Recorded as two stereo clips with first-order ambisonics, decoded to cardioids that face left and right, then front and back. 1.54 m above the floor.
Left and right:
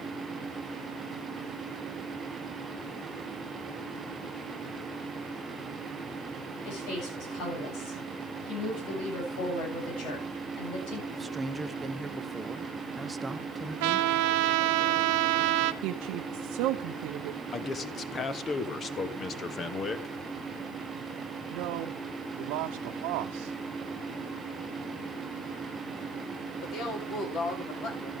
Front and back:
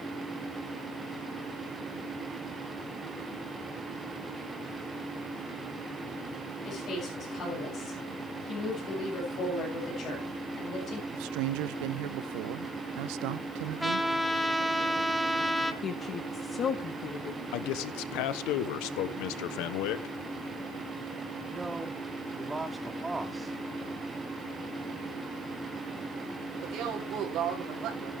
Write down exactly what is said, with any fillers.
His face was colorless. He moved the lever forward with a jerk, and lifting... The stranger's been here before? asked Doc timidly. He achieved so completely. I guess it's passed over, spoke Mister Fenwick. No, we lost a loss. With the old bulldog and the butler.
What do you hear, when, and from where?
6.7 s a woman speaking: 60° left, 9 m
11.1 s a man speaking: 170° right, 0.8 m
13.8 s a trumpet: 90° right, 0.8 m
15.8 s a woman speaking: 60° right, 0.7 m
17.5 s a man speaking: 25° left, 1.1 m
21.5 s a man speaking: 100° right, 0.9 m
26.6 s a woman speaking: 135° left, 3.5 m